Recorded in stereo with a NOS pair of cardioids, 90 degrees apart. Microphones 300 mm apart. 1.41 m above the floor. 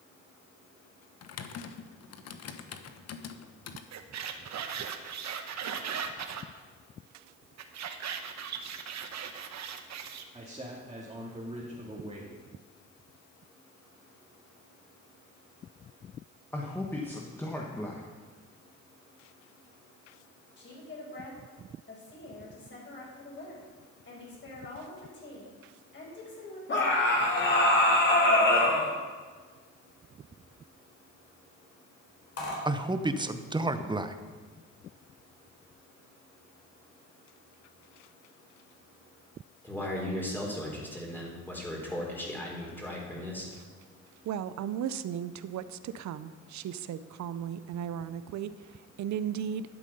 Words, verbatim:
I sat as on the ridge of a wave. I hope it's a dark black. She would get a breath of sea air to set her up for the winter, and be spared all the fatigue. And Dixon would... I hope it's a dark black. Why are you yourself so interested in them? What's your retort as she eyed you with dry grimness? Well, I'm listening to what's to come, she said calmly and ironically, and indeed,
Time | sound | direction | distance
1.2 | typing on a keyboard | 55° left | 0.9 m
3.9 | a squeak | 65° right | 1.0 m
10.3 | a man speaking | 15° right | 2.5 m
16.5 | a man speaking | 5° left | 1.5 m
20.6 | a woman speaking | 40° left | 6 m
26.7 | a scream | 35° left | 5 m
30.3 | a squeak | 55° left | 4 m
32.6 | a man speaking | 15° right | 0.9 m
39.6 | a man speaking | 5° left | 3.5 m
44.2 | a woman speaking | 65° right | 0.6 m